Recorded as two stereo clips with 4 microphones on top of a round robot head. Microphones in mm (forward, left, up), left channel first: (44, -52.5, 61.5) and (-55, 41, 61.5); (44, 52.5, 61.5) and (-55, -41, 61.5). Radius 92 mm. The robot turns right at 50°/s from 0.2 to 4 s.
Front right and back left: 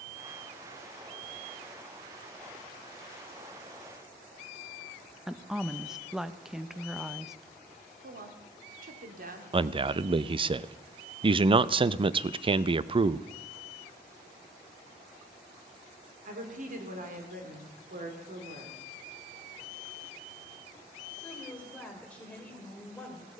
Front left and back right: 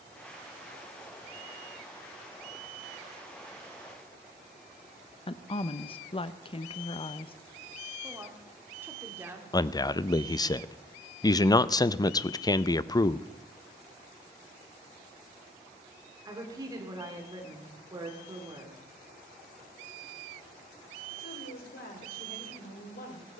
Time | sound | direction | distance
5.3 | a woman speaking | 50° left | 0.8 m
8.0 | a woman speaking | 150° left | 2.5 m
9.5 | a man speaking | 100° left | 0.5 m
16.2 | a woman speaking | 160° left | 3 m
21.2 | a woman speaking | 40° left | 3.5 m